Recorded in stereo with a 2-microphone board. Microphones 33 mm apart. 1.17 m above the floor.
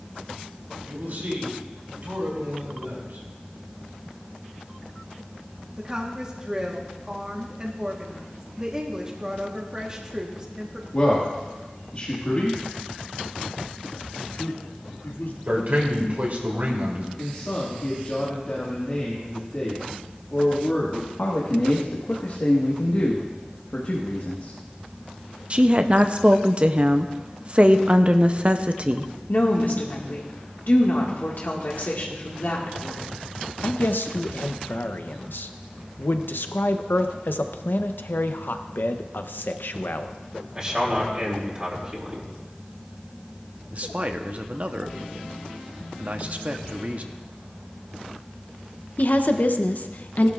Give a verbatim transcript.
You will see tolerable nonetheless. The Congress drilled, armed, and organized. The English brought over fresh troops and... Well, is she pretty? D'Artagnan placed the ring on her. In some, he had jotted down a name and a date, or a word. Harlequinade is the quickest thing we can do, for two reasons. She had not spoken to him, save under necessity. No, Mister Bentley, do not foretell vexation from that word. I guess you Antharians would describe Earth as a planetary hotbed of sexuality. I shall not end without appealing. The spider is of another opinion, and I suspect the reason. He has a business, and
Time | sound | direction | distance
0.8 | a man speaking | 70° right (ahead or behind) | 5.5 m
5.8 | a woman speaking | 20° right (ahead or behind) | 1.2 m
10.9 | a man speaking | 35° left (ahead or behind) | 1.8 m
14.2 | a man speaking | 85° left | 2.5 m
15.5 | a man speaking | 55° right (ahead or behind) | 3 m
17.2 | a man speaking | 30° left (ahead or behind) | 2 m
21.2 | a man speaking | 60° left (ahead or behind) | 1.4 m
25.5 | a woman speaking | 35° right (ahead or behind) | 0.6 m
29.3 | a woman speaking | 65° left (ahead or behind) | 1.7 m
33.6 | a man speaking | 80° left | 0.8 m
40.5 | a man speaking | 30° right (ahead or behind) | 3 m
43.7 | a man speaking | 45° right (ahead or behind) | 0.8 m
49.0 | a woman speaking | 55° left (ahead or behind) | 0.7 m